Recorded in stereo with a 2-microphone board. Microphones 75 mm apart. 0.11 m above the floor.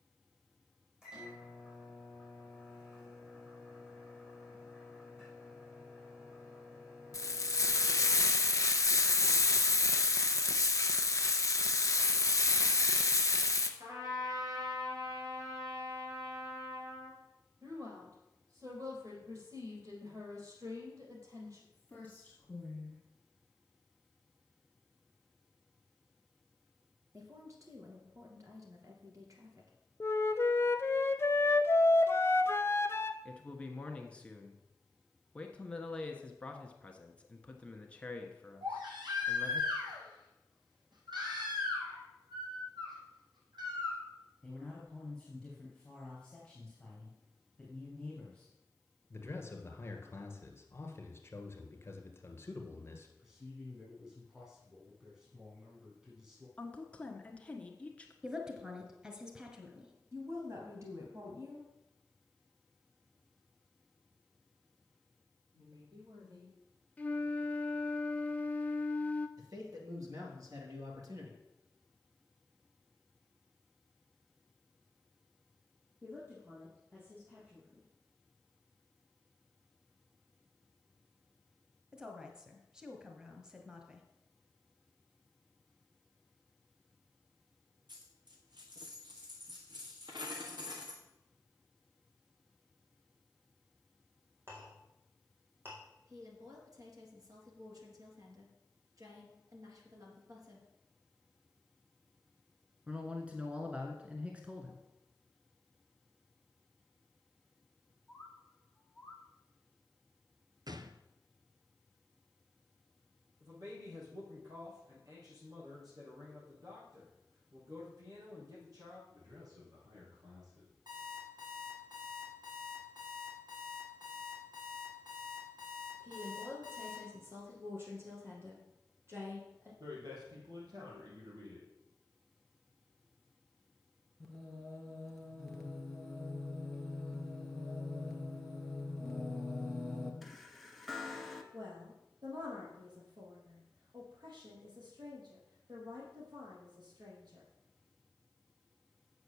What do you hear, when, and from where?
1.0 s a microwave: 15° right (ahead or behind), 5.5 m
7.1 s frying: 45° left (ahead or behind), 0.8 m
13.8 s a trumpet: 55° right (ahead or behind), 2.5 m
17.6 s a woman speaking: 55° right (ahead or behind), 3.5 m
21.7 s a woman speaking: 15° left (ahead or behind), 2.5 m
27.1 s a woman speaking: 50° right (ahead or behind), 2 m
30.0 s a flute: 35° left (ahead or behind), 0.6 m
33.2 s a man speaking: 15° left (ahead or behind), 1.1 m
38.6 s a baby crying: 75° right (ahead or behind), 3 m
44.4 s a man speaking: 10° left (ahead or behind), 3 m
49.1 s a man speaking: 35° left (ahead or behind), 1.7 m
53.2 s a man speaking: 10° right (ahead or behind), 6 m
56.6 s a woman speaking: 20° left (ahead or behind), 1.3 m
58.2 s a woman speaking: 10° right (ahead or behind), 1.8 m
60.1 s a woman speaking: 40° right (ahead or behind), 3 m
65.5 s a woman speaking: 65° right (ahead or behind), 3.5 m
67.0 s a flute: 20° left (ahead or behind), 0.6 m
69.4 s a man speaking: 50° right (ahead or behind), 2.5 m
76.0 s a woman speaking: 30° right (ahead or behind), 3.5 m
81.9 s a woman speaking: 10° right (ahead or behind), 1.6 m
87.9 s a dropped coin: 75° right (ahead or behind), 1.7 m
94.5 s a clink: 30° right (ahead or behind), 3.5 m
96.0 s a woman speaking: 50° right (ahead or behind), 2.5 m
102.9 s a man speaking: 15° right (ahead or behind), 1.2 m
108.1 s a bird: 15° left (ahead or behind), 1.1 m
110.7 s a gunshot: 65° right (ahead or behind), 0.6 m
113.4 s a man speaking: 55° right (ahead or behind), 6 m
119.1 s a man speaking: 60° right (ahead or behind), 5.5 m
120.9 s an alarm clock: 75° right (ahead or behind), 4 m
126.0 s a woman speaking: 35° right (ahead or behind), 3.5 m
129.8 s a man speaking: 65° right (ahead or behind), 3.5 m
134.2 s singing: centre (ahead or behind), 1.7 m
140.2 s a chime: centre (ahead or behind), 1.1 m
141.5 s a woman speaking: 70° right (ahead or behind), 4 m